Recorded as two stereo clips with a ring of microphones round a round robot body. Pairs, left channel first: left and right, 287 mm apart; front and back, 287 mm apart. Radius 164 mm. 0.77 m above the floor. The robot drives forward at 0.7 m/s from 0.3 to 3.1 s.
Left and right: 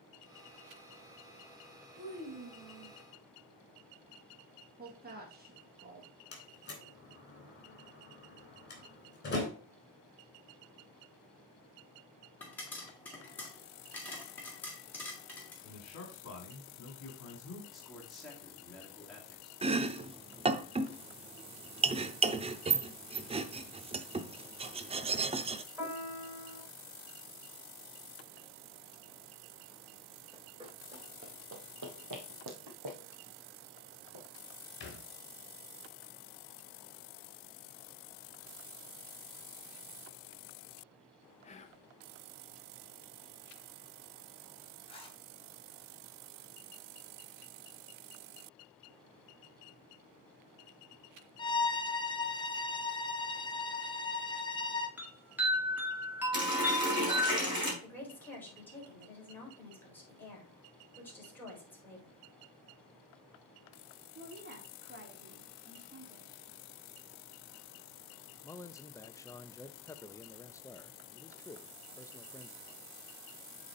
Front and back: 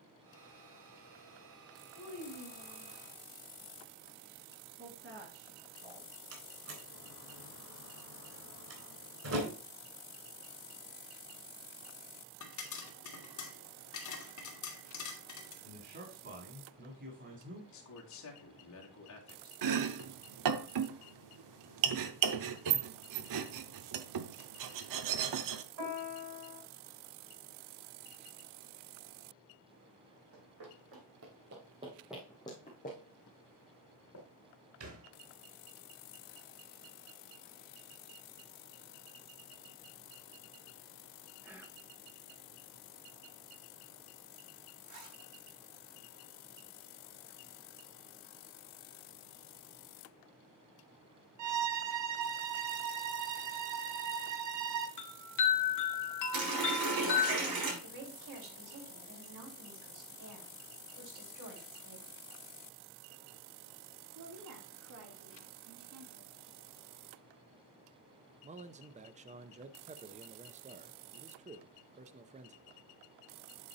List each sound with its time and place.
1.9 s a child speaking: 30° right, 2.5 m; by 3.0 s 40° right, 1.8 m
4.8 s a woman speaking: 140° right, 1.5 m
6.3 s a door slam: 145° left, 3.5 m
12.4 s a pop: 5° left, 1.9 m
15.6 s a man speaking: 130° left, 2 m
17.7 s a man speaking: straight ahead, 1.9 m
19.6 s chopping: 160° right, 0.5 m
25.8 s a piano: 175° right, 5.5 m
30.3 s running footsteps: 170° right, 2.0 m; by 34.2 s 45° right, 3 m
34.8 s a thud: 140° left, 2.5 m
41.4 s whispering: 105° left, 0.9 m
44.9 s a zipper: 160° left, 3 m
51.4 s a violin: 165° left, 1.4 m
55.0 s a chime: 5° right, 1.5 m
56.3 s a running tap: 165° right, 4 m
57.8 s a woman speaking: 175° left, 4 m
64.2 s a woman speaking: 140° right, 2.5 m
68.4 s a man speaking: 155° left, 0.6 m